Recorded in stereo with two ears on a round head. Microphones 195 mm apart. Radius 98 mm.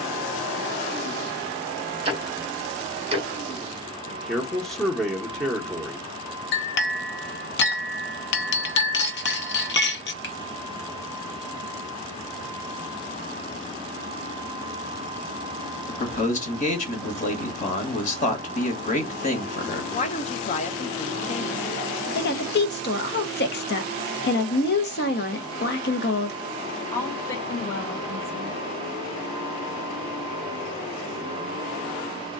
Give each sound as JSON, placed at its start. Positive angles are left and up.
{"t": 2.0, "sound": "ticking", "side_deg": -30, "distance_m": 0.9}
{"t": 4.1, "sound": "a man speaking", "side_deg": 0, "distance_m": 0.7}
{"t": 6.5, "sound": "a clink", "side_deg": 50, "distance_m": 0.6}
{"t": 10.2, "sound": "a finger snap", "side_deg": 55, "distance_m": 1.2}
{"t": 15.9, "sound": "a man speaking", "side_deg": 35, "distance_m": 1.2}
{"t": 19.9, "sound": "a woman speaking", "side_deg": 30, "distance_m": 0.6}
{"t": 22.1, "sound": "a woman speaking", "side_deg": 50, "distance_m": 0.7}
{"t": 26.9, "sound": "a woman speaking", "side_deg": 15, "distance_m": 1.0}